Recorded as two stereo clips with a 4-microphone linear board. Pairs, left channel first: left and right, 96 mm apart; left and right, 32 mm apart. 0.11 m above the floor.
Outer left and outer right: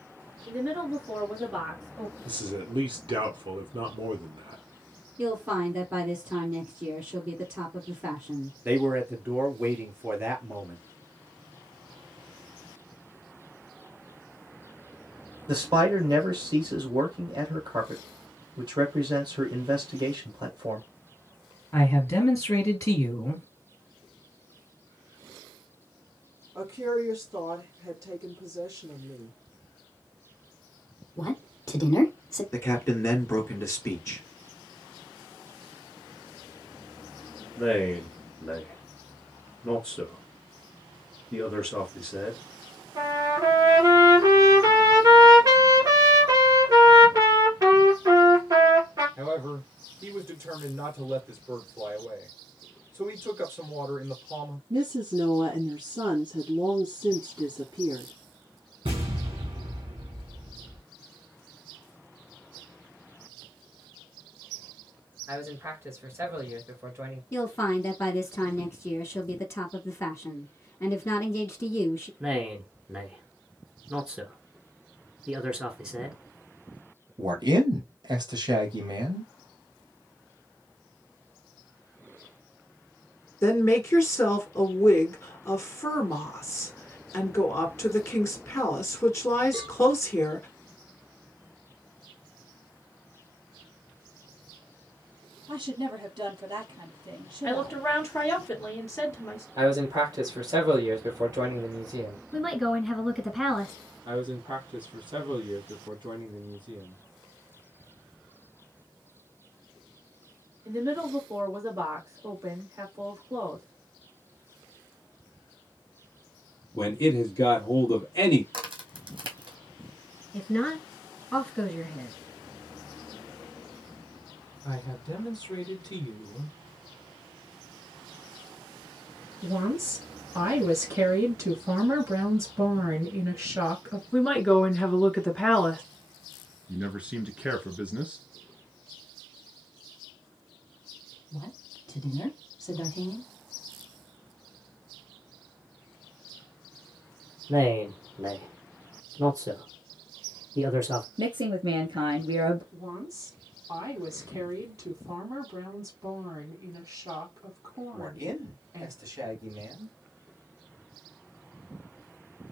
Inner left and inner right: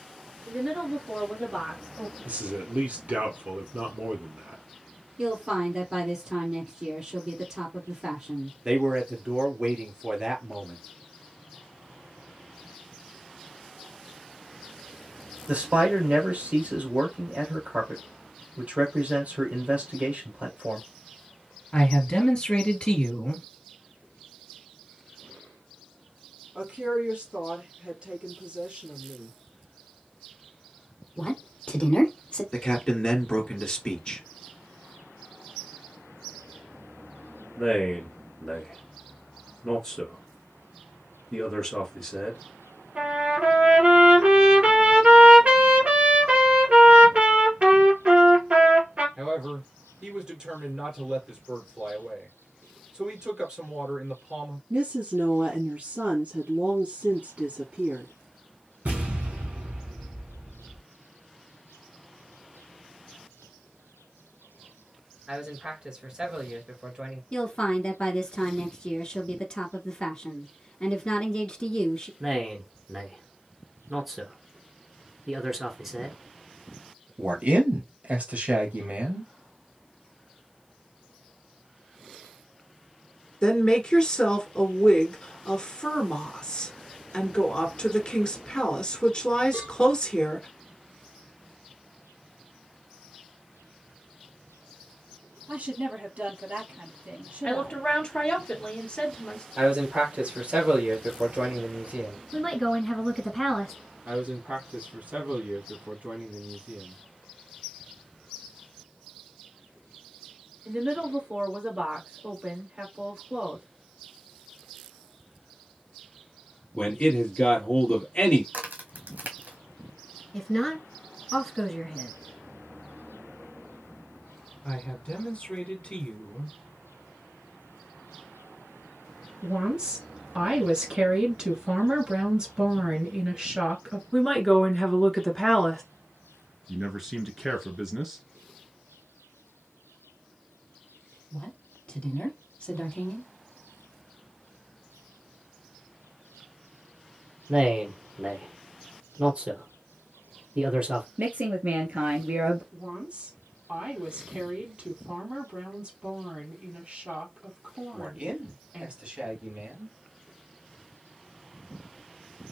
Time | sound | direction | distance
0.5 | a woman speaking | 35° right (ahead or behind) | 1.7 m
2.2 | a man speaking | 65° right (ahead or behind) | 2.5 m
5.2 | a woman speaking | 25° right (ahead or behind) | 2.0 m
8.7 | a man speaking | 20° right (ahead or behind) | 1.7 m
15.5 | a man speaking | 50° right (ahead or behind) | 2.5 m
21.7 | a man speaking | 35° left (ahead or behind) | 2.5 m
26.6 | a woman speaking | 35° right (ahead or behind) | 2.5 m
31.2 | a woman speaking | 40° left (ahead or behind) | 1.7 m
32.5 | a man speaking | 30° left (ahead or behind) | 1.6 m
37.6 | a man speaking | 5° left (ahead or behind) | 1.5 m
43.0 | a trumpet | 45° right (ahead or behind) | 2.5 m
49.2 | a man speaking | 25° right (ahead or behind) | 2 m
54.7 | a woman speaking | 50° right (ahead or behind) | 2.5 m
58.9 | an explosion | 80° right | 2.5 m
65.3 | a man speaking | 30° right (ahead or behind) | 1.9 m
67.3 | a woman speaking | 30° left (ahead or behind) | 1.2 m
72.2 | a man speaking | 5° right (ahead or behind) | 1.4 m
77.2 | a man speaking | 55° right (ahead or behind) | 2 m
83.4 | a woman speaking | 35° left (ahead or behind) | 1.4 m
89.5 | a cowbell | 65° right (ahead or behind) | 2 m
95.5 | a woman speaking | 60° right (ahead or behind) | 2.5 m
97.4 | a woman speaking | 30° left (ahead or behind) | 2.0 m
99.6 | a man speaking | 50° right (ahead or behind) | 3 m
102.3 | a woman speaking | centre (ahead or behind) | 1.1 m
104.0 | a man speaking | 60° right (ahead or behind) | 3 m
110.7 | a woman speaking | 35° right (ahead or behind) | 1.9 m
116.8 | a man speaking | 50° left (ahead or behind) | 1.7 m
118.5 | a crack | 75° right (ahead or behind) | 0.9 m
120.3 | a woman speaking | 10° left (ahead or behind) | 1.1 m
124.6 | a man speaking | 45° left (ahead or behind) | 1.9 m
129.4 | a woman speaking | 35° right (ahead or behind) | 1.9 m
134.1 | a woman speaking | 10° left (ahead or behind) | 1.1 m
136.7 | a man speaking | 10° right (ahead or behind) | 1.4 m
141.3 | a woman speaking | 45° left (ahead or behind) | 1.9 m
147.5 | a man speaking | 40° right (ahead or behind) | 2 m
151.2 | a woman speaking | 60° right (ahead or behind) | 2.5 m
152.7 | a woman speaking | 40° right (ahead or behind) | 2.5 m
157.9 | a man speaking | 35° right (ahead or behind) | 3 m